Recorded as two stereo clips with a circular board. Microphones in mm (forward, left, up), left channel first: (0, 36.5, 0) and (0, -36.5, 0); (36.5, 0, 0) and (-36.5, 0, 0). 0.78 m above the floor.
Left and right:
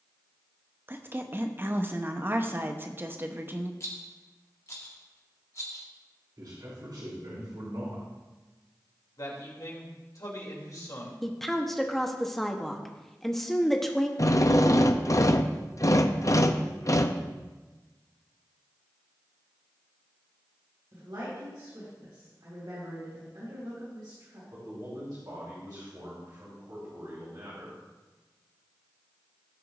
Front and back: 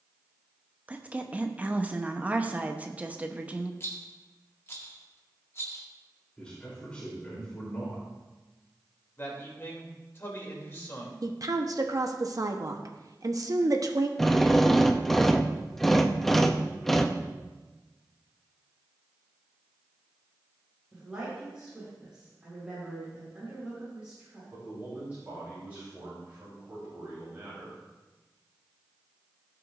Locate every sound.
0.9 s a woman speaking: 125° right, 0.8 m
3.8 s a rattle: 50° left, 1.5 m
6.4 s a man speaking: 75° right, 3 m
9.2 s a man speaking: 55° left, 3 m
11.2 s a woman speaking: 175° left, 0.9 m
14.2 s a drill: 85° left, 0.5 m
20.9 s a woman speaking: 105° right, 4 m
24.5 s a man speaking: 110° right, 4 m